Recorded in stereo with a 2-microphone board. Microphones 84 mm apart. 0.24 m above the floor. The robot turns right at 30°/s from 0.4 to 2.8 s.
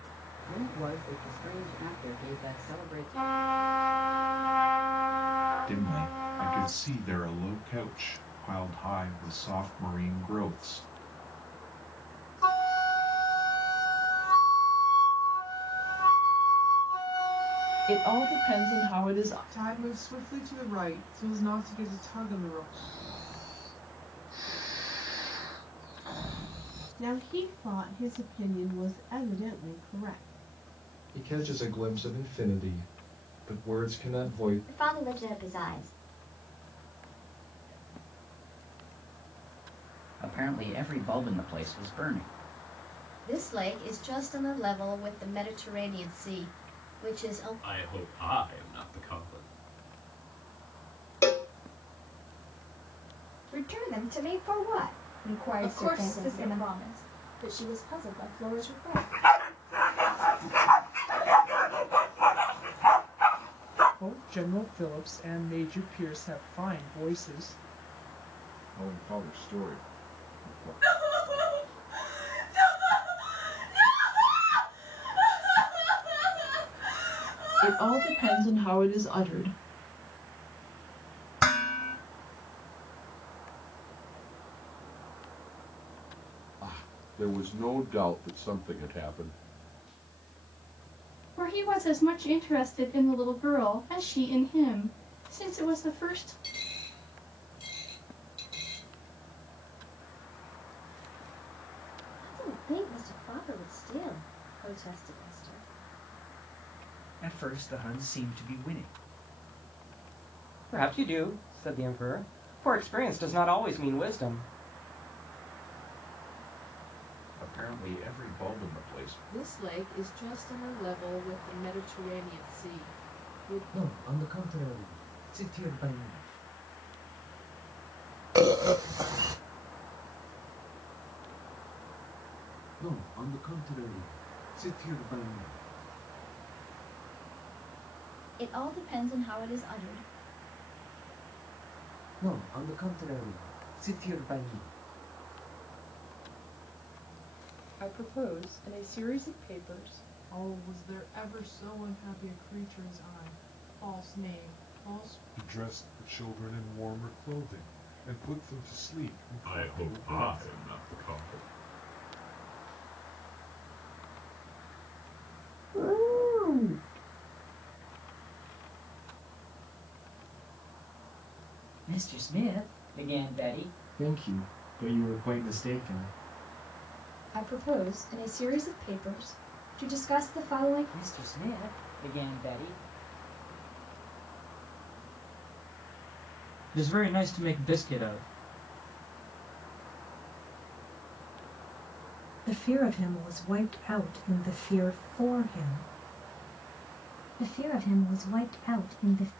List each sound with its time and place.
0.5 s a man speaking: 145° right, 2.5 m; by 3.0 s 75° right, 2.5 m
3.1 s a trumpet: 10° left (ahead or behind), 1.5 m
5.7 s a man speaking: 10° left (ahead or behind), 1.9 m
12.4 s a flute: 60° left (ahead or behind), 0.5 m
17.9 s a woman speaking: 30° right (ahead or behind), 1.1 m
19.5 s a woman speaking: 45° right (ahead or behind), 2.5 m
22.7 s snoring: 50° right (ahead or behind), 2 m
27.0 s a woman speaking: 50° right (ahead or behind), 2.5 m
31.1 s a man speaking: 40° right (ahead or behind), 2.5 m
34.7 s a woman speaking: 25° left (ahead or behind), 2.5 m
40.2 s a man speaking: 25° right (ahead or behind), 1.1 m
43.3 s a woman speaking: 10° right (ahead or behind), 1.6 m
47.6 s a man speaking: 35° left (ahead or behind), 2.5 m
51.2 s a cowbell: 35° left (ahead or behind), 0.7 m
53.5 s a woman speaking: 25° right (ahead or behind), 1.1 m
55.6 s a woman speaking: 45° right (ahead or behind), 1.9 m
59.0 s a dog barking: 30° left (ahead or behind), 0.7 m
64.0 s a woman speaking: 5° left (ahead or behind), 1.0 m
68.8 s a man speaking: 20° right (ahead or behind), 2 m
70.8 s a scream: 35° right (ahead or behind), 2.5 m
77.6 s a woman speaking: 20° left (ahead or behind), 2.0 m
81.4 s dishes clattering: centre (ahead or behind), 1.3 m
86.6 s a man speaking: 35° right (ahead or behind), 1.2 m
91.4 s a woman speaking: 50° left (ahead or behind), 1.8 m
96.4 s a dropped coin: 75° right (ahead or behind), 2 m
102.2 s a woman speaking: 45° left (ahead or behind), 1.3 m
107.2 s a man speaking: 20° left (ahead or behind), 1.1 m
110.7 s a man speaking: 20° left (ahead or behind), 1.0 m
117.4 s a man speaking: 20° left (ahead or behind), 1.6 m
119.3 s a woman speaking: 15° left (ahead or behind), 1.9 m
123.7 s a man speaking: 65° right (ahead or behind), 2.5 m
128.3 s a bird: 50° right (ahead or behind), 0.6 m
132.8 s a man speaking: 40° left (ahead or behind), 2.5 m
138.4 s a woman speaking: 15° right (ahead or behind), 0.9 m
142.2 s a man speaking: 35° right (ahead or behind), 1.3 m
147.8 s a woman speaking: 20° left (ahead or behind), 1.0 m
150.3 s a woman speaking: 60° left (ahead or behind), 2 m
155.4 s a man speaking: 30° left (ahead or behind), 1.1 m
159.4 s a man speaking: 60° right (ahead or behind), 3 m
165.7 s a cat meowing: 50° right (ahead or behind), 0.9 m
171.9 s a man speaking: 30° right (ahead or behind), 1.6 m
174.0 s a man speaking: 20° right (ahead or behind), 2.5 m
177.3 s a woman speaking: 50° right (ahead or behind), 2.5 m
180.9 s a man speaking: 35° left (ahead or behind), 1.1 m
186.7 s a man speaking: 55° left (ahead or behind), 2.5 m
192.5 s a woman speaking: 20° left (ahead or behind), 2 m
197.4 s a woman speaking: 50° left (ahead or behind), 1.9 m